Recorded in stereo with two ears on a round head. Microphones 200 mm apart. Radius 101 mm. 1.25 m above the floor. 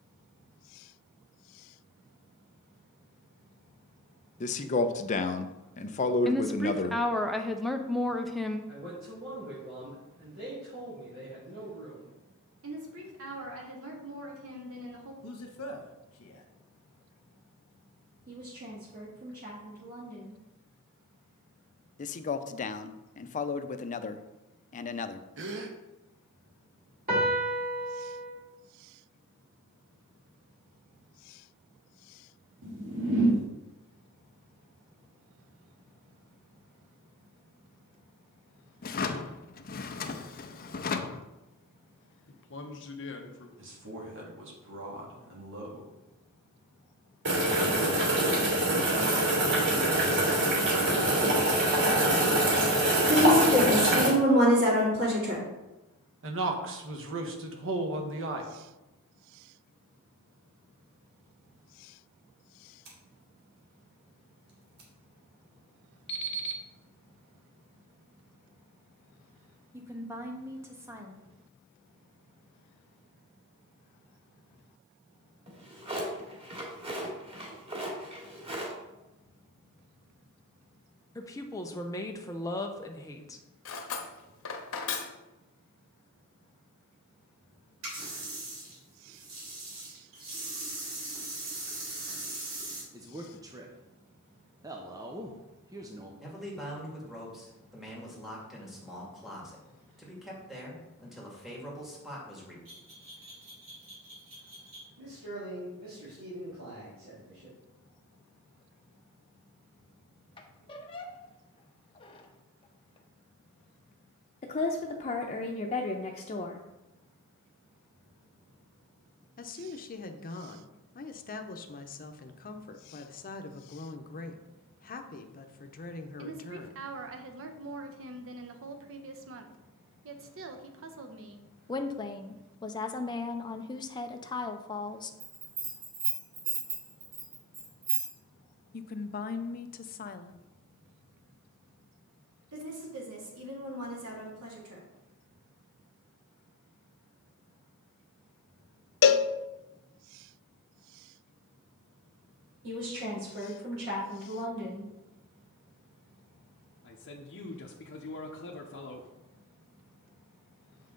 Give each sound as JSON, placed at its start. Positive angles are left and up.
{"t": 4.4, "sound": "a man speaking", "side_deg": 30, "distance_m": 0.6}
{"t": 6.2, "sound": "a woman speaking", "side_deg": 0, "distance_m": 0.5}
{"t": 8.7, "sound": "a man speaking", "side_deg": -55, "distance_m": 4.0}
{"t": 12.6, "sound": "a woman speaking", "side_deg": -65, "distance_m": 2.0}
{"t": 15.2, "sound": "a man speaking", "side_deg": 70, "distance_m": 1.4}
{"t": 18.3, "sound": "a woman speaking", "side_deg": -40, "distance_m": 1.6}
{"t": 22.0, "sound": "a man speaking", "side_deg": 35, "distance_m": 0.5}
{"t": 25.4, "sound": "a gasp", "side_deg": -55, "distance_m": 0.9}
{"t": 27.1, "sound": "a piano", "side_deg": -45, "distance_m": 2.5}
{"t": 32.6, "sound": "a whoosh", "side_deg": -65, "distance_m": 1.7}
{"t": 38.8, "sound": "a drawer", "side_deg": 40, "distance_m": 0.6}
{"t": 42.3, "sound": "a man speaking", "side_deg": 55, "distance_m": 0.9}
{"t": 43.6, "sound": "a man speaking", "side_deg": -55, "distance_m": 2.5}
{"t": 47.2, "sound": "boiling", "side_deg": -60, "distance_m": 3.5}
{"t": 53.1, "sound": "a woman speaking", "side_deg": -60, "distance_m": 3.5}
{"t": 56.2, "sound": "a man speaking", "side_deg": -65, "distance_m": 1.4}
{"t": 62.9, "sound": "scissors", "side_deg": -85, "distance_m": 2.5}
{"t": 66.1, "sound": "an alarm clock", "side_deg": 50, "distance_m": 1.7}
{"t": 69.7, "sound": "a woman speaking", "side_deg": -10, "distance_m": 1.1}
{"t": 75.5, "sound": "a drawer", "side_deg": -25, "distance_m": 1.8}
{"t": 81.2, "sound": "a woman speaking", "side_deg": 15, "distance_m": 0.8}
{"t": 83.7, "sound": "cutlery clinking", "side_deg": 65, "distance_m": 1.0}
{"t": 87.8, "sound": "a running tap", "side_deg": -60, "distance_m": 3.0}
{"t": 92.9, "sound": "a man speaking", "side_deg": -15, "distance_m": 0.7}
{"t": 96.2, "sound": "a man speaking", "side_deg": 0, "distance_m": 2.0}
{"t": 102.7, "sound": "a bell", "side_deg": -70, "distance_m": 4.0}
{"t": 105.0, "sound": "a man speaking", "side_deg": -80, "distance_m": 2.5}
{"t": 110.4, "sound": "a squeak", "side_deg": 25, "distance_m": 0.8}
{"t": 114.4, "sound": "a woman speaking", "side_deg": 30, "distance_m": 0.6}
{"t": 119.4, "sound": "a woman speaking", "side_deg": 40, "distance_m": 0.7}
{"t": 126.2, "sound": "a woman speaking", "side_deg": -65, "distance_m": 0.9}
{"t": 131.7, "sound": "a woman speaking", "side_deg": 20, "distance_m": 0.5}
{"t": 135.2, "sound": "a bell", "side_deg": -55, "distance_m": 3.0}
{"t": 138.7, "sound": "a woman speaking", "side_deg": 40, "distance_m": 0.5}
{"t": 142.5, "sound": "a woman speaking", "side_deg": -80, "distance_m": 2.5}
{"t": 149.0, "sound": "a cowbell", "side_deg": 65, "distance_m": 0.5}
{"t": 152.6, "sound": "a woman speaking", "side_deg": -55, "distance_m": 4.0}
{"t": 156.8, "sound": "a man speaking", "side_deg": 55, "distance_m": 0.8}